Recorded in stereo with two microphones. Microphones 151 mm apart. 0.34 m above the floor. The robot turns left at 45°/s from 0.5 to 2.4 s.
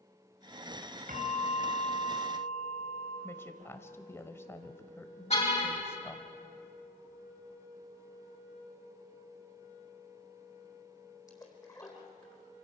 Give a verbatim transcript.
Mitchell passed to the other side of the curtain and stood still.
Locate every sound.
1.1 s a bell: 120° right, 3 m; by 3.1 s 175° right, 3 m
3.2 s a woman speaking: 15° left (ahead or behind), 1.4 m
5.3 s a car horn: 50° left (ahead or behind), 9 m
11.3 s a splash: 25° left (ahead or behind), 4 m